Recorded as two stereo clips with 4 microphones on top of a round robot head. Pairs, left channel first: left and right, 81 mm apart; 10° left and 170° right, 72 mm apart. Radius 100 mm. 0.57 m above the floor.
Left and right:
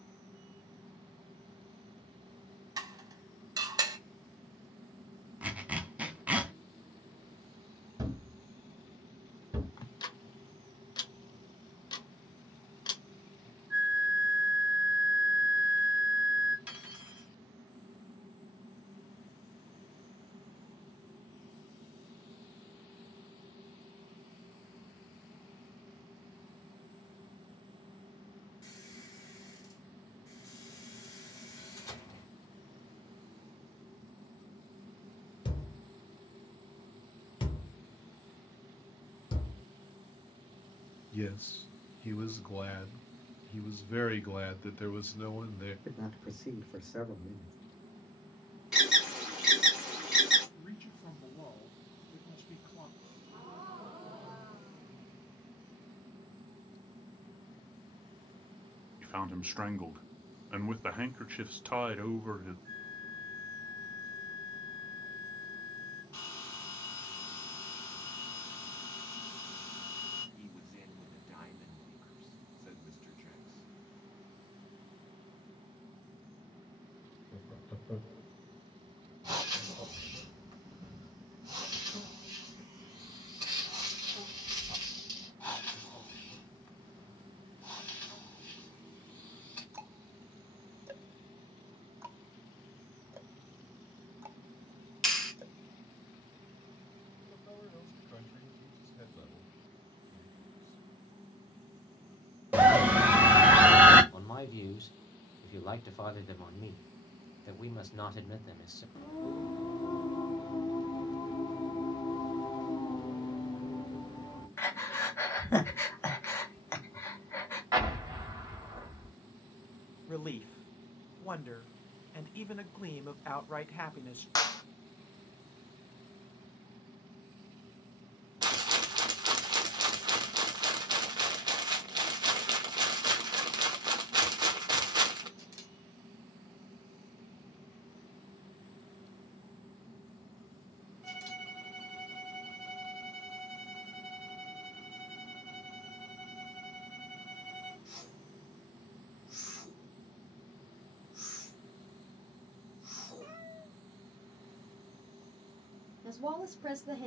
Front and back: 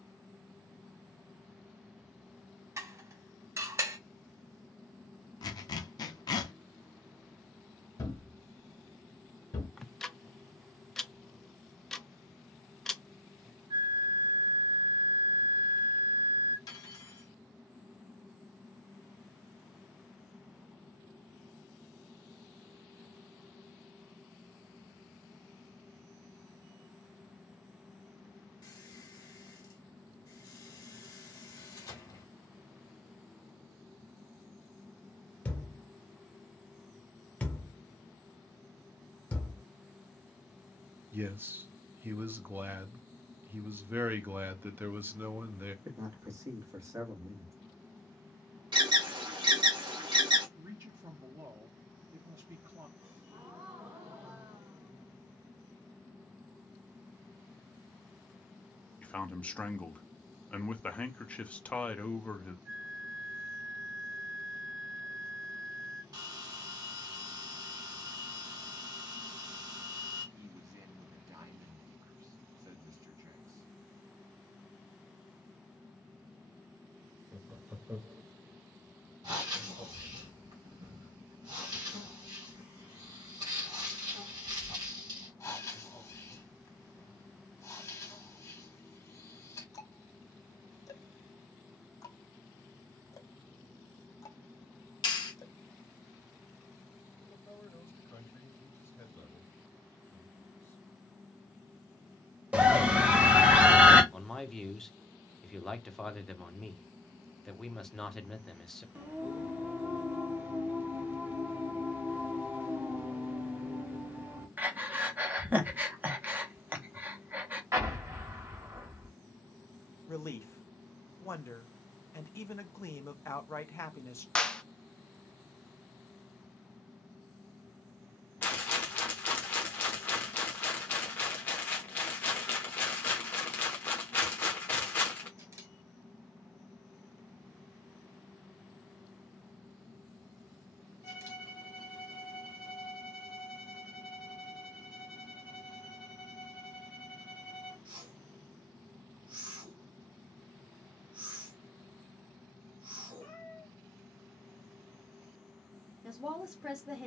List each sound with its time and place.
2.8 s dishes clattering: 125° right, 0.5 m
5.4 s a zipper: 15° right, 0.5 m
8.0 s a thud: 40° right, 0.9 m
9.8 s ticking: 90° left, 0.5 m
13.7 s a flute: 160° right, 0.9 m
16.7 s cutlery clinking: 20° right, 1.2 m
28.6 s a squeak: 45° left, 1.3 m
35.5 s a thud: 75° left, 0.9 m
41.1 s a man speaking: 140° left, 0.7 m
45.9 s a man speaking: 170° left, 1.2 m
48.7 s an alarm: 175° right, 1.3 m
50.6 s a man speaking: 160° left, 0.9 m
53.0 s a gasp: 110° right, 1.0 m
59.0 s a man speaking: 40° right, 0.6 m
62.6 s a flute: straight behind, 1.7 m
66.1 s a bell: 155° left, 1.2 m
70.3 s a man speaking: 170° left, 1.2 m
77.3 s laughter: 150° left, 0.6 m
79.2 s breathing: 140° right, 1.5 m
85.4 s breathing: 30° left, 1.8 m
89.7 s ticking: 30° right, 0.6 m
95.0 s a clap: 5° left, 1.3 m
97.2 s a man speaking: 45° left, 1.8 m
102.5 s a scream: 125° right, 1.1 m
104.1 s a man speaking: 90° left, 0.9 m
109.0 s singing: 125° left, 0.7 m
114.6 s breathing: 135° left, 0.8 m
117.7 s an explosion: 130° right, 1.1 m
120.1 s a man speaking: 35° left, 0.7 m
124.3 s a clap: 80° left, 0.6 m
128.4 s a rattle: 55° right, 0.6 m
135.4 s a camera shutter: 130° right, 1.3 m
141.0 s a violin: 15° right, 1.0 m
147.8 s a whoosh: 175° right, 1.0 m
153.2 s a cat meowing: 55° right, 0.8 m
156.0 s a woman speaking: 100° right, 0.8 m